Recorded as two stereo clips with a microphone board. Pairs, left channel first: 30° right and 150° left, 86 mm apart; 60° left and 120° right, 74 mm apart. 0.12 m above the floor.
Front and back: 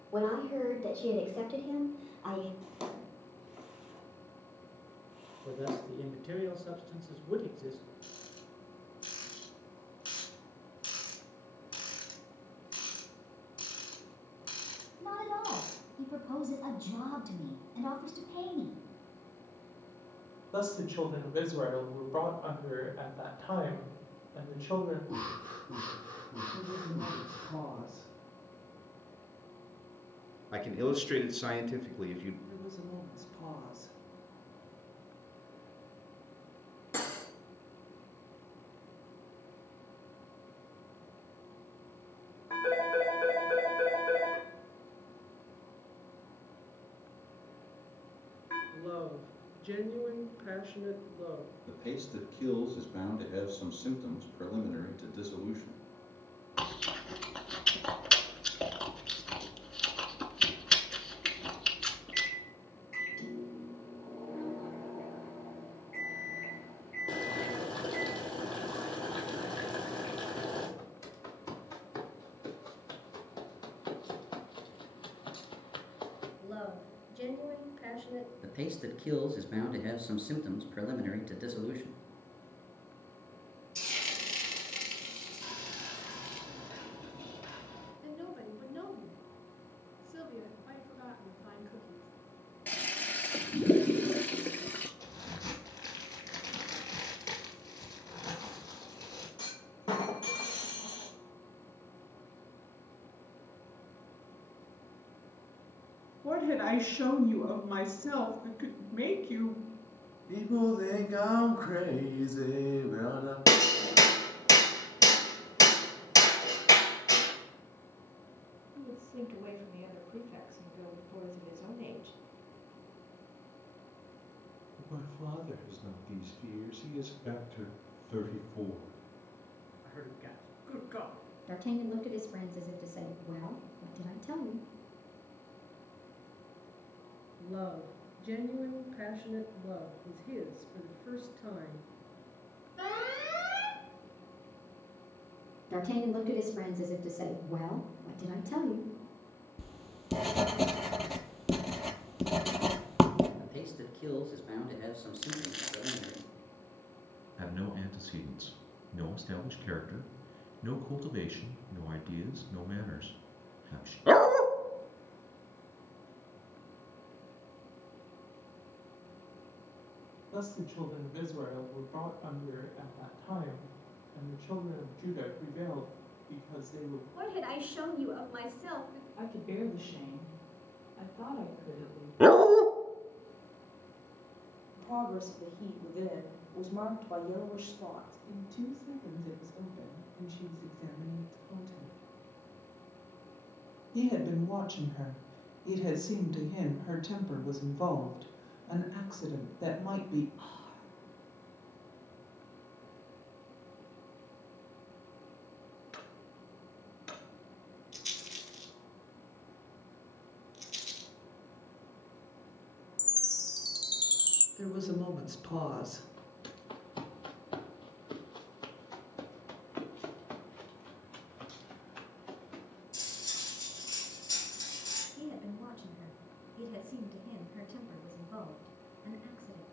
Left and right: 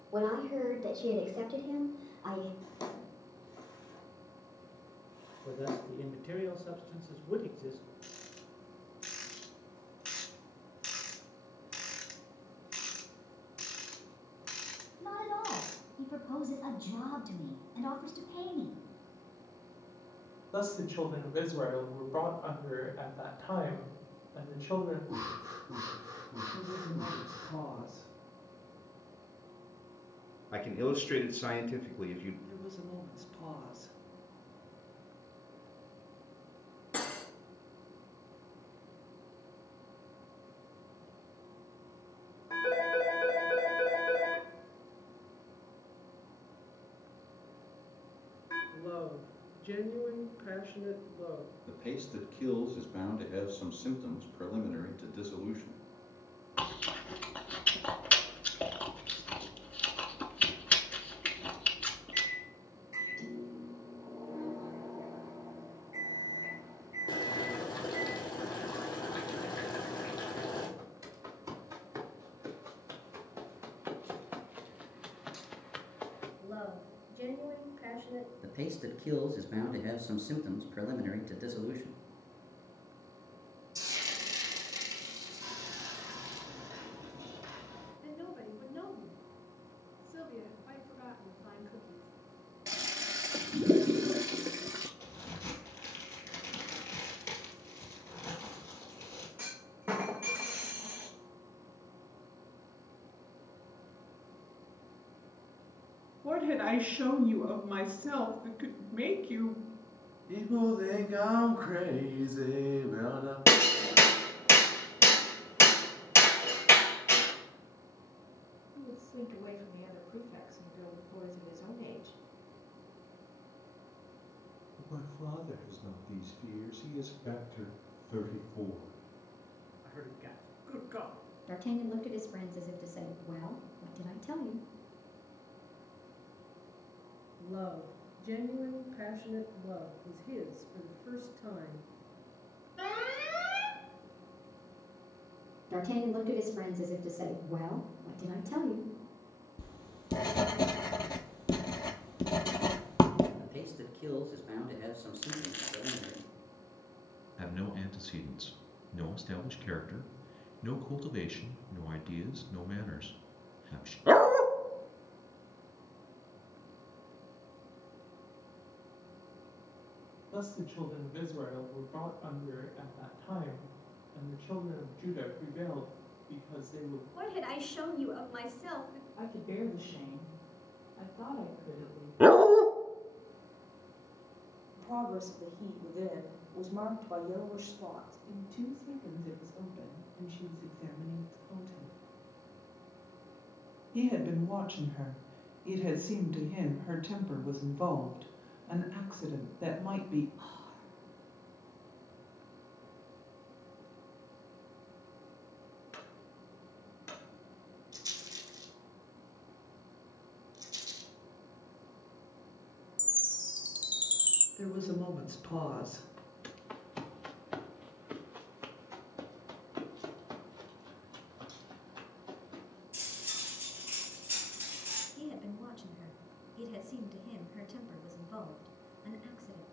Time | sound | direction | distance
0.1 | a woman speaking | 95° right | 4 m
2.6 | a drawer | 70° left | 0.8 m
5.5 | a man speaking | 65° left | 1.5 m
8.0 | a rattle | 15° right | 1.3 m
15.0 | a woman speaking | 25° left | 3.5 m
20.5 | a woman speaking | 30° left | 3 m
25.1 | breathing | 95° right | 2 m
26.5 | a woman speaking | 75° left | 3.5 m
30.5 | a man speaking | 70° left | 1.1 m
32.5 | a woman speaking | 30° right | 1.7 m
36.9 | cutlery clinking | 10° left | 1.1 m
42.5 | a phone ringing | 45° left | 3.5 m
48.7 | a woman speaking | 80° left | 1.2 m
51.7 | a man speaking | 5° left | 2.5 m
56.6 | chewing | 40° left | 0.8 m
62.1 | a microwave | 105° right | 1.8 m
67.1 | boiling | 50° left | 1.7 m
70.8 | footsteps | 85° right | 4 m
76.4 | a woman speaking | 130° right | 1.5 m
78.4 | a man speaking | 140° right | 2 m
83.8 | frying | 110° right | 2 m
85.4 | sawing | 90° right | 1.9 m
88.0 | a woman speaking | 50° left | 1.7 m
92.7 | a toilet flushing | 95° right | 0.5 m
95.0 | a crack | 15° left | 2 m
99.4 | a clunk | 60° right | 1.8 m
106.2 | a woman speaking | 65° right | 1.5 m
110.3 | singing | 70° right | 1.4 m
113.5 | hammering | 10° left | 1.0 m
118.8 | a woman speaking | 80° left | 2.5 m
124.8 | a man speaking | 75° left | 3 m
127.2 | a man speaking | 65° left | 3.5 m
129.8 | a man speaking | 90° right | 1.4 m
131.5 | a woman speaking | 20° left | 1.6 m
137.4 | a woman speaking | 135° right | 2 m
142.8 | an alarm | straight ahead | 2.5 m
145.7 | a woman speaking | 95° right | 1.8 m
149.6 | writing | 60° left | 0.7 m
153.4 | a man speaking | 85° right | 2 m
155.2 | crumpling | 75° left | 0.7 m
157.4 | a man speaking | 125° left | 1.3 m
164.1 | a dog barking | 140° right | 0.6 m
170.3 | a woman speaking | 20° left | 2.5 m
177.1 | a woman speaking | 125° left | 1.3 m
179.2 | a woman speaking | 50° left | 3 m
182.2 | a dog barking | 150° right | 0.5 m
184.8 | a woman speaking | 90° right | 2.5 m
188.3 | a woman speaking | 20° left | 2.5 m
193.9 | a woman speaking | 60° right | 2.5 m
200.4 | whispering | 105° right | 3.5 m
205.9 | a clunk | 45° left | 2 m
207.9 | a rattle | 120° right | 1.5 m
213.0 | a chime | 55° right | 0.6 m
214.6 | a woman speaking | 60° left | 1.5 m
216.2 | footsteps | 5° right | 1.7 m
222.9 | cutlery clinking | 65° right | 1.5 m
225.2 | a woman speaking | 145° left | 1.4 m